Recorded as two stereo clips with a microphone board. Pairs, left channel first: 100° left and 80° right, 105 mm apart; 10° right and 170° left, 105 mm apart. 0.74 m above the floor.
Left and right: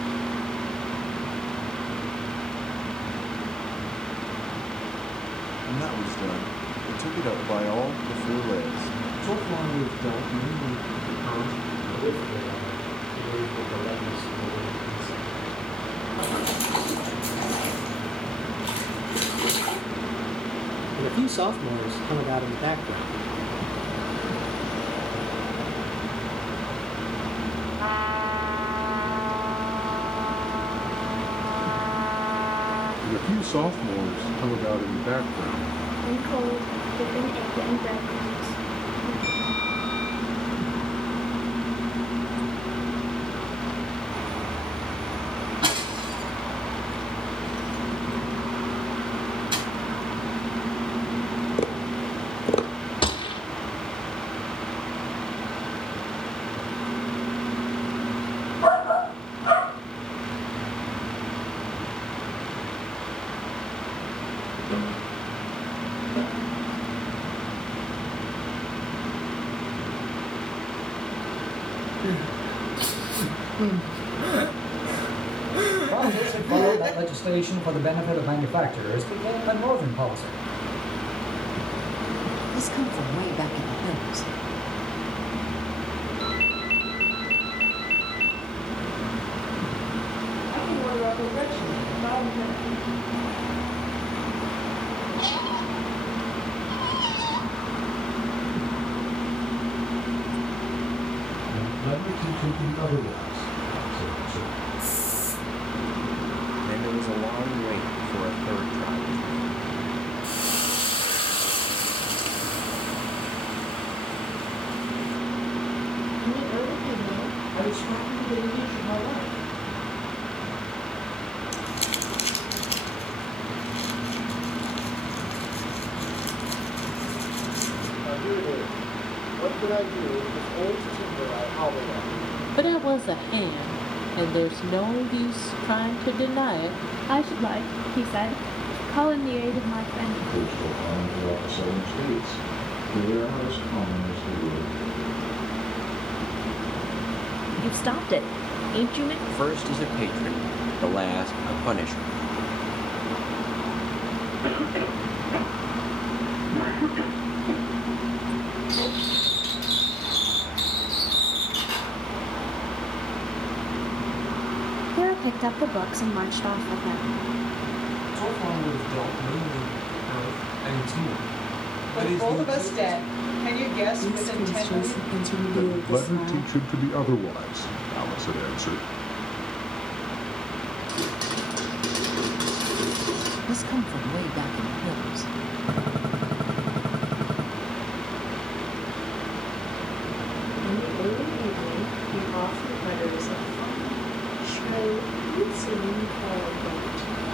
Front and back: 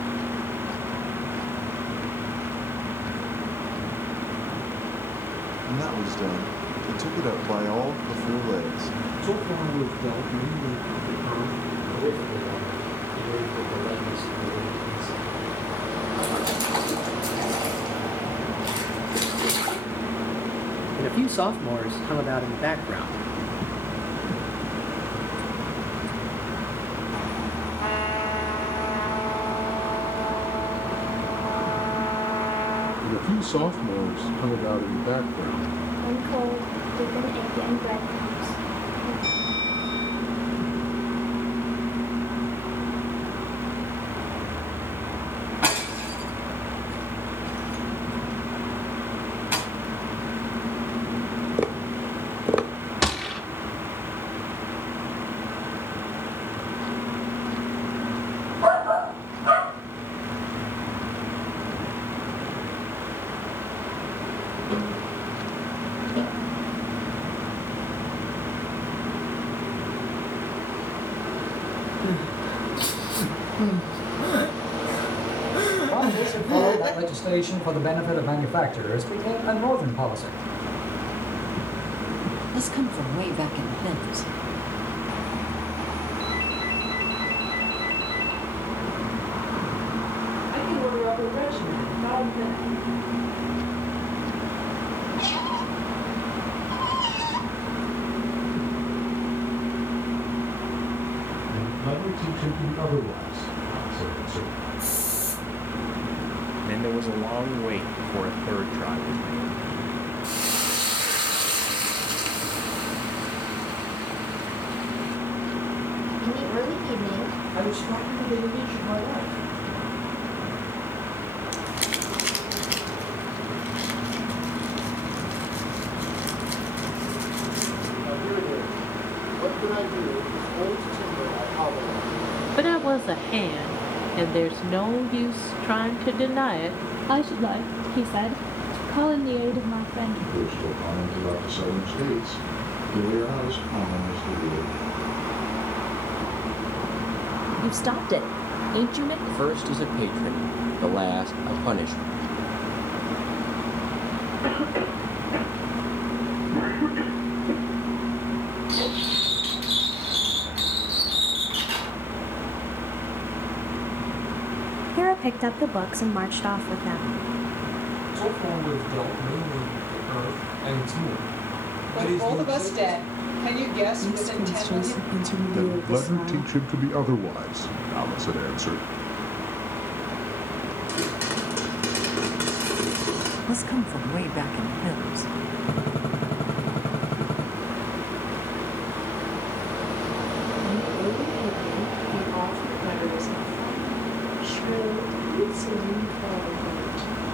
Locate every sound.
5.7 s a man speaking: 145° left, 1.0 m
9.2 s a man speaking: 165° left, 4 m
11.9 s a man speaking: 135° left, 3.5 m
16.2 s a splash: 125° left, 4 m
21.0 s a man speaking: 85° right, 1.3 m
27.8 s a trumpet: 45° right, 2.5 m
33.0 s a man speaking: 5° right, 0.8 m
36.0 s a woman speaking: 165° right, 3 m
39.2 s a bell: 135° left, 6 m
45.6 s breaking glass: 120° right, 3 m
51.6 s tapping: 95° left, 1.0 m
53.0 s a gunshot: 80° left, 1.3 m
58.6 s a shout: 135° left, 1.8 m
64.7 s a snare drum: 160° left, 7 m
66.2 s a snare drum: 165° left, 6.5 m
72.0 s crying: 45° right, 1.9 m
75.9 s a man speaking: 65° right, 2.5 m
82.5 s a woman speaking: 155° left, 1.3 m
86.2 s a ringtone: 125° left, 3.5 m
90.5 s a woman speaking: 175° left, 4.5 m
95.2 s a squeak: 45° left, 0.8 m
101.5 s a man speaking: 120° left, 3 m
104.8 s a hiss: 165° left, 4.5 m
106.7 s a man speaking: 120° right, 1.0 m
110.2 s frying: 135° left, 2.0 m
116.2 s a woman speaking: 100° right, 3 m
117.5 s a man speaking: 150° left, 4 m
121.5 s crumpling: 100° left, 1.9 m
128.0 s a man speaking: 150° left, 8 m
132.6 s a woman speaking: 65° left, 1.0 m
137.1 s a woman speaking: 155° right, 0.7 m
140.3 s a man speaking: 165° left, 5 m
147.6 s a woman speaking: 165° left, 0.8 m
149.3 s a man speaking: straight behind, 1.0 m
154.4 s a cough: 140° right, 1.7 m
158.7 s cutlery clinking: 155° left, 4.5 m
164.9 s a woman speaking: 120° right, 0.8 m
168.2 s a man speaking: 175° right, 4 m
171.9 s a woman speaking: straight behind, 4 m
174.0 s a woman speaking: 125° left, 1.7 m
175.6 s a man speaking: 130° left, 0.8 m
180.9 s a pop: 120° right, 2 m
183.5 s a woman speaking: 70° right, 0.5 m
185.7 s a gunshot: 30° right, 1.1 m
190.6 s a woman speaking: 160° left, 8.5 m